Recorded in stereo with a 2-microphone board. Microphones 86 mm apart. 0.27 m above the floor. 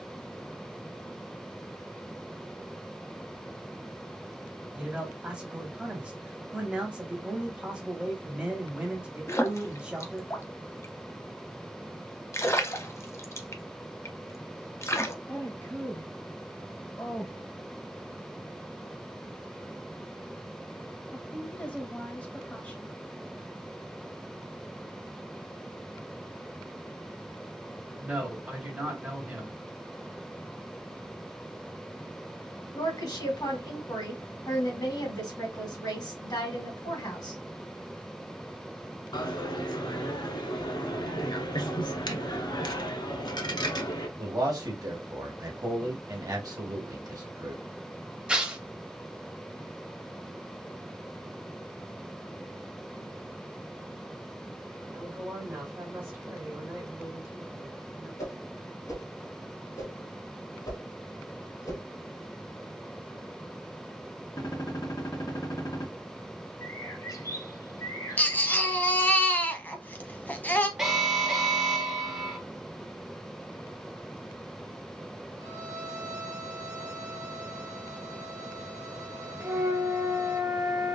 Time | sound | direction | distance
4.8 | a man speaking | 15° right (ahead or behind) | 1.2 m
9.3 | a splash | 35° left (ahead or behind) | 0.6 m
15.3 | a woman speaking | 25° left (ahead or behind) | 1.4 m
21.1 | a woman speaking | 15° left (ahead or behind) | 0.9 m
28.0 | a man speaking | 20° right (ahead or behind) | 1.7 m
32.7 | a woman speaking | 50° left (ahead or behind) | 2 m
39.1 | a dropped coin | 60° left (ahead or behind) | 0.8 m
44.2 | a man speaking | 50° right (ahead or behind) | 1.3 m
48.3 | tearing paper | 10° right (ahead or behind) | 0.8 m
54.9 | a woman speaking | 25° right (ahead or behind) | 1.7 m
58.2 | a whoosh | 45° left (ahead or behind) | 2 m
64.4 | a gunshot | 45° left (ahead or behind) | 1.6 m
66.6 | a bird | 45° left (ahead or behind) | 2.0 m
68.2 | a baby crying | 20° left (ahead or behind) | 0.6 m
70.8 | an alarm | 5° right (ahead or behind) | 0.9 m
75.4 | a violin | 45° right (ahead or behind) | 1.1 m
79.4 | a flute | 30° right (ahead or behind) | 0.9 m